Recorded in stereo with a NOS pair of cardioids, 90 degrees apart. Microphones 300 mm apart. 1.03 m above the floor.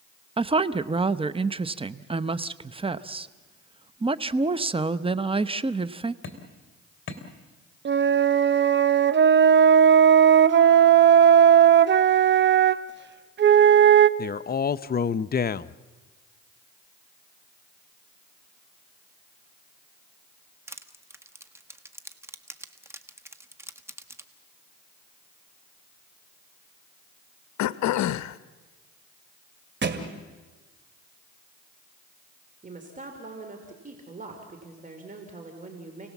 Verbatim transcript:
I find it rather interesting, I must confess. Much more so than I should have fancied. They are all thrown down. You must stop long enough to eat a lot because there's no telling when you make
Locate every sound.
0.4 s a woman speaking: 20° right, 0.8 m
6.2 s hammering: 40° left, 3 m
7.8 s a flute: 40° right, 0.7 m
14.2 s a man speaking: 30° left, 0.7 m
20.7 s crushing: 10° right, 1.3 m
27.6 s throat clearing: 70° left, 0.7 m
29.8 s a thud: 35° right, 2 m
32.6 s a woman speaking: 25° right, 3 m